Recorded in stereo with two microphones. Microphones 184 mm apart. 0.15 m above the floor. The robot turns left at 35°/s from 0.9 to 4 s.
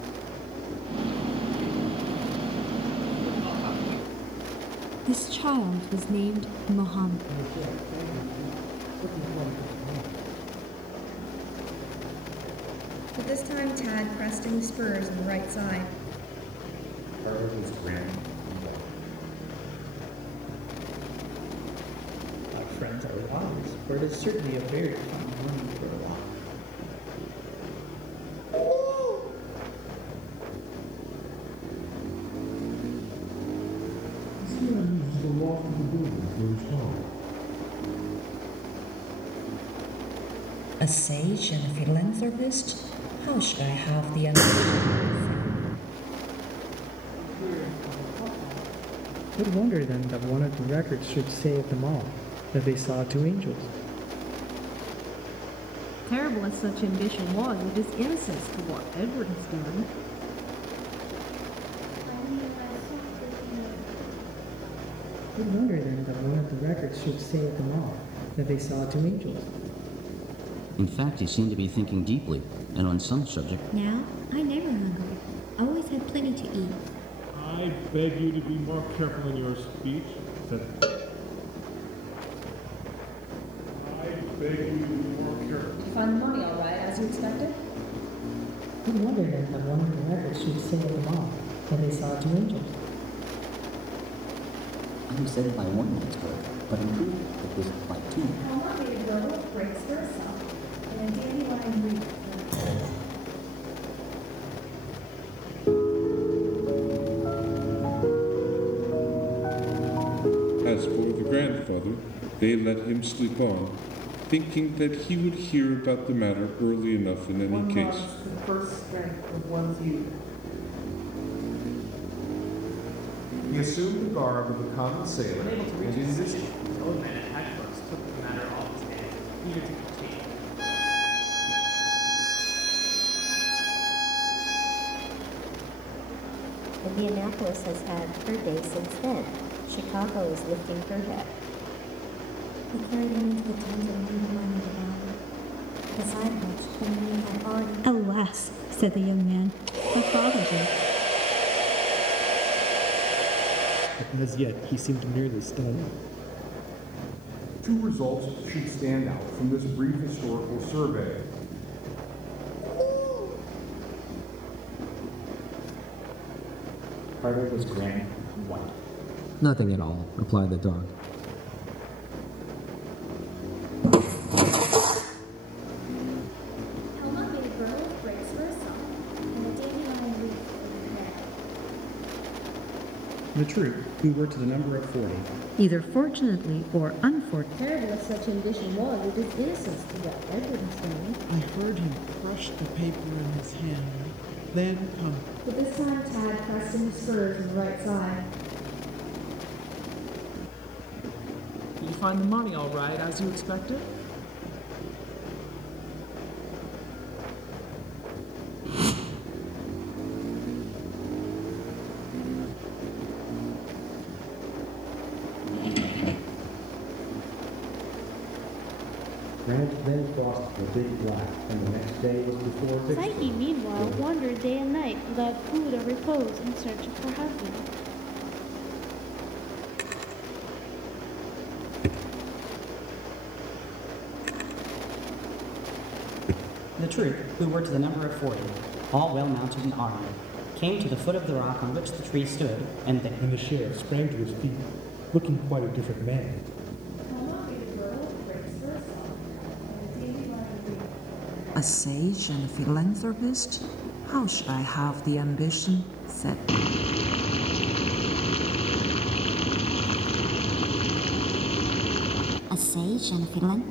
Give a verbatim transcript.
This child was named Muhammad. At this time, Tad pressed in the spurs on the right side. Carter was grinning. My friends are loggers, for it is certainly a very fun morning for a walk. The loft of the building for his home. A sage and a philanthropist? How should I have the understanding? Good wonder then that one of the records should say of them all that they saw two angels. Terrible as such ambition was, it is innocence to what Edward has done. Good wonder then that one of the records should say of them all that they saw two angels. In fact, he seemed to be thinking deeply, and on some subject. Now, I never hungry. I always have plenty to eat. I beg you to be more careful in your speech, said... I beg you to be more careful. Did you find the money all right, as you expected? Good wonder then that one of the records should say of them all that they saw two angels. You said it by one man's word, but in truth, it was by two. Alma made a girdle of bricks for herself, and a dandelion wreath for herself. As for the grandfather, they let him sleep on, thinking that he would hear about the matter early enough in any one case. Lost the first strength of one's youth. He assumed the garb of a common sailor, unable to reach his city. The old man at Hatchworks took the matter off his hands, eager to continue. Indianapolis has had her day since then. Chicago is lifting her head. He carried him into the tent and laid him on the valley. Beside which, the man had already... Alas, said the young man, my father did. As yet, he seemed nearly stunned. Two results should stand out from this brief historical survey. Carter was gray and white. Nothing at all, replied the dog. Elma made a girdle of bricks for herself and a dandelion wreath for her hair. The troop, who were to the number of forty, either fortunately or unfortunately, terrible as such ambition was, it is innocence to what Edward has done. I heard him crush the paper in his hand, then come. But this time Tad pressed in the spurs on the right side. Did you find the money all right, as you expected? Grant then crossed the big black, and the next day was before Vicksburg. Psyche, meanwhile, yeah. wandered day and night without food or repose in search of her husband. The troop, who were to the number of forty, all well mounted and armed, came to the foot of the rock on which the tree stood, and then... And the sheriff sprang to his feet, looking quite a different man. A sage and a philanthropist? How should I have the ambition? Said. A sage and a philanthropist?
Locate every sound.
5.1 s a woman speaking: 30° right (ahead or behind), 1.3 m
7.3 s a man speaking: 50° right (ahead or behind), 5 m
13.2 s a woman speaking: 55° left (ahead or behind), 2.5 m
17.2 s a man speaking: 60° right (ahead or behind), 9.5 m
22.5 s a man speaking: 70° right (ahead or behind), 4 m
28.5 s a bird: 35° left (ahead or behind), 6 m
34.4 s a man speaking: 50° left (ahead or behind), 8 m
40.8 s a woman speaking: 65° left (ahead or behind), 3 m
44.4 s a door slam: 15° right (ahead or behind), 1.5 m
47.2 s a woman speaking: 55° right (ahead or behind), 7 m
49.4 s a man speaking: 10° right (ahead or behind), 2 m
56.1 s a woman speaking: 10° left (ahead or behind), 1.4 m
62.1 s a woman speaking: 70° right (ahead or behind), 6.5 m
65.4 s a man speaking: 60° right (ahead or behind), 3 m
70.8 s a man speaking: 30° right (ahead or behind), 1.2 m
73.7 s a woman speaking: 45° right (ahead or behind), 1.8 m
77.3 s a man speaking: 35° right (ahead or behind), 2 m
80.8 s a cowbell: 30° left (ahead or behind), 1.8 m
83.8 s a man speaking: 70° right (ahead or behind), 6.5 m
85.8 s a woman speaking: 55° right (ahead or behind), 6.5 m
88.9 s a man speaking: 30° right (ahead or behind), 5.5 m
95.1 s a man speaking: 20° right (ahead or behind), 5.5 m
98.4 s a woman speaking: 40° right (ahead or behind), 10 m
102.5 s a clunk: 15° right (ahead or behind), 5.5 m
105.7 s a piano: 20° left (ahead or behind), 0.5 m
110.7 s a man speaking: 60° left (ahead or behind), 2.5 m
117.5 s a woman speaking: 40° right (ahead or behind), 7.5 m
123.5 s a man speaking: 15° left (ahead or behind), 7.5 m
125.4 s a man speaking: 20° left (ahead or behind), 9.5 m
130.6 s a violin: centre (ahead or behind), 3.5 m
136.8 s a woman speaking: 10° right (ahead or behind), 3.5 m
142.7 s a woman speaking: 15° right (ahead or behind), 5.5 m
147.8 s a woman speaking: 35° right (ahead or behind), 1.5 m
149.7 s a hair dryer: 35° right (ahead or behind), 3 m
154.0 s a man speaking: 40° left (ahead or behind), 1.6 m
157.6 s a man speaking: 10° right (ahead or behind), 6 m
162.6 s a bird: 45° left (ahead or behind), 3.5 m
167.2 s a man speaking: 25° right (ahead or behind), 5 m
169.4 s a man speaking: 25° left (ahead or behind), 1.1 m
173.8 s crushing: 30° right (ahead or behind), 2 m
176.9 s a woman speaking: 75° right (ahead or behind), 5 m
183.3 s a man speaking: 60° right (ahead or behind), 2.5 m
185.6 s a woman speaking: 10° left (ahead or behind), 1.5 m
187.6 s a woman speaking: 20° right (ahead or behind), 2.5 m
191.3 s a woman speaking: 45° right (ahead or behind), 1.4 m
195.5 s a woman speaking: 60° right (ahead or behind), 4.5 m
201.8 s a woman speaking: 25° left (ahead or behind), 1.8 m
208.7 s a whoosh: 35° right (ahead or behind), 0.8 m
215.5 s a drawer: 30° left (ahead or behind), 1.3 m
219.5 s a man speaking: 70° right (ahead or behind), 5.5 m
222.9 s a woman speaking: 5° right (ahead or behind), 3 m
229.8 s a drawer: 70° right (ahead or behind), 1.6 m
236.8 s a man speaking: 40° right (ahead or behind), 4.5 m
243.2 s a man speaking: 30° right (ahead or behind), 4.5 m
247.1 s a woman speaking: 35° left (ahead or behind), 8.5 m
251.6 s a woman speaking: 15° left (ahead or behind), 1.2 m
256.5 s boiling: 35° left (ahead or behind), 0.7 m
262.5 s a woman speaking: 25° right (ahead or behind), 1.4 m